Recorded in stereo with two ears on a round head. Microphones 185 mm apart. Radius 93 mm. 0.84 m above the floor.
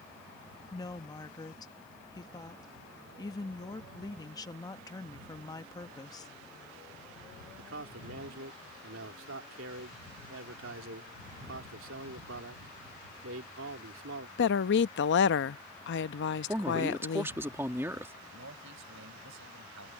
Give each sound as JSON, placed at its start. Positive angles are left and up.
{"t": 0.7, "sound": "a woman speaking", "side_deg": 20}
{"t": 7.6, "sound": "a man speaking", "side_deg": -70}
{"t": 14.4, "sound": "a woman speaking", "side_deg": 55}
{"t": 16.5, "sound": "a man speaking", "side_deg": -10}
{"t": 18.3, "sound": "a man speaking", "side_deg": -70}